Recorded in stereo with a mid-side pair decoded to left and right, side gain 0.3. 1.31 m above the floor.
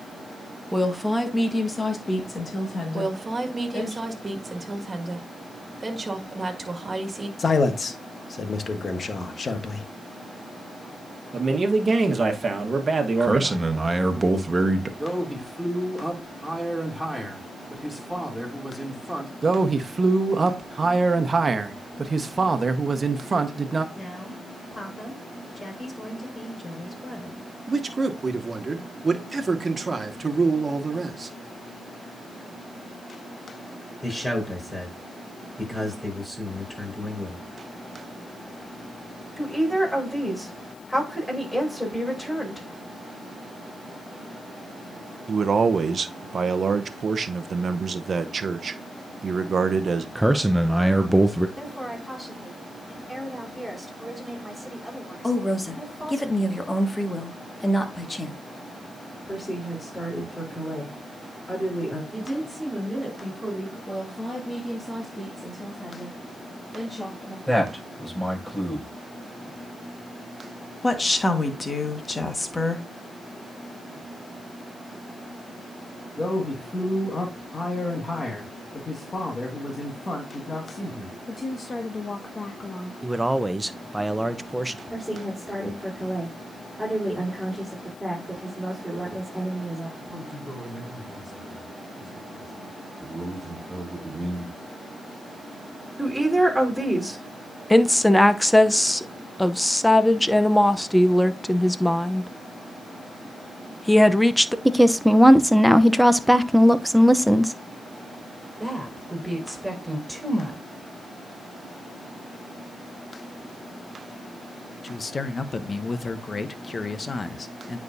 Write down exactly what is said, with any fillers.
Boil five medium-sized beets until tender. Boil five medium-sized beets until tender. Then chop and add to a highly seasoned... Silence, said Mister Grimshaw sharply. But many of the gangs I found were badly organized. Carson and I are both very... Go he flew up higher and higher, but his father, who was in front... Go he flew up higher and higher, but his father, who was in front, did not... Now, Papa, Jackie's going to be Johnny's brother. Which group, we'd have wondered, would ever contrive to rule all the rest? They shout, I said, because they will soon return to England. To either of these, how could any answer be returned? He would always, by a large portion of the members of that church, be regarded as... Carson and I are both... Therefore I caution you, ere thou fearest to originate my city otherwise. Oh, Rosa, give it me of your own free will, and not by chance. Percy had started for Calais, utterly un... It didn't seem a minute before we boiled five medium-sized beets until tender, then chopped them. That was my clue. What shall we do, Jasper? Go he flew up higher and higher, but his father, who was in front, did not see him. Platoon started to walk back along. He would always, by a large portion... Percy had started for Calais, utterly unconscious of the fact that his most relentless enemy was up. To either of these, hints and access of savage animosity lurked in his mind. He had reached the... He kissed me once, and now he draws back and looks and listens. That would be expecting too much. She was staring up at me with her great, curious eyes, and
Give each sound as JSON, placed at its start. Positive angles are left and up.
{"t": 0.7, "sound": "a woman speaking", "azimuth_deg": 0, "distance_m": 1.4}
{"t": 2.9, "sound": "a woman speaking", "azimuth_deg": -35, "distance_m": 1.9}
{"t": 7.4, "sound": "a man speaking", "azimuth_deg": 55, "distance_m": 1.2}
{"t": 11.3, "sound": "a man speaking", "azimuth_deg": -45, "distance_m": 1.3}
{"t": 13.2, "sound": "a man speaking", "azimuth_deg": -30, "distance_m": 1.3}
{"t": 15.0, "sound": "a man speaking", "azimuth_deg": 5, "distance_m": 3.0}
{"t": 19.4, "sound": "a man speaking", "azimuth_deg": -40, "distance_m": 1.2}
{"t": 23.9, "sound": "a woman speaking", "azimuth_deg": 40, "distance_m": 4.5}
{"t": 27.7, "sound": "a man speaking", "azimuth_deg": -40, "distance_m": 1.5}
{"t": 34.0, "sound": "a man speaking", "azimuth_deg": 20, "distance_m": 4.5}
{"t": 39.4, "sound": "a woman speaking", "azimuth_deg": 15, "distance_m": 5.5}
{"t": 45.3, "sound": "a man speaking", "azimuth_deg": -55, "distance_m": 0.8}
{"t": 50.1, "sound": "a man speaking", "azimuth_deg": -10, "distance_m": 0.8}
{"t": 51.6, "sound": "a woman speaking", "azimuth_deg": 0, "distance_m": 4.5}
{"t": 55.2, "sound": "a woman speaking", "azimuth_deg": 25, "distance_m": 1.9}
{"t": 59.2, "sound": "a woman speaking", "azimuth_deg": 20, "distance_m": 3.5}
{"t": 62.1, "sound": "a woman speaking", "azimuth_deg": -15, "distance_m": 4.0}
{"t": 63.9, "sound": "a woman speaking", "azimuth_deg": 20, "distance_m": 2.0}
{"t": 67.5, "sound": "a man speaking", "azimuth_deg": 5, "distance_m": 6.5}
{"t": 70.8, "sound": "a woman speaking", "azimuth_deg": 35, "distance_m": 1.6}
{"t": 76.2, "sound": "a man speaking", "azimuth_deg": 35, "distance_m": 1.8}
{"t": 81.3, "sound": "a woman speaking", "azimuth_deg": 40, "distance_m": 1.1}
{"t": 83.0, "sound": "a man speaking", "azimuth_deg": -15, "distance_m": 0.8}
{"t": 84.9, "sound": "a woman speaking", "azimuth_deg": 0, "distance_m": 4.0}
{"t": 90.0, "sound": "a man speaking", "azimuth_deg": 15, "distance_m": 4.5}
{"t": 93.0, "sound": "a man speaking", "azimuth_deg": -25, "distance_m": 1.8}
{"t": 96.0, "sound": "a woman speaking", "azimuth_deg": -10, "distance_m": 3.0}
{"t": 97.7, "sound": "a woman speaking", "azimuth_deg": 15, "distance_m": 0.7}
{"t": 104.7, "sound": "a woman speaking", "azimuth_deg": 0, "distance_m": 0.7}
{"t": 108.6, "sound": "a woman speaking", "azimuth_deg": -5, "distance_m": 4.5}
{"t": 114.8, "sound": "a man speaking", "azimuth_deg": 45, "distance_m": 0.9}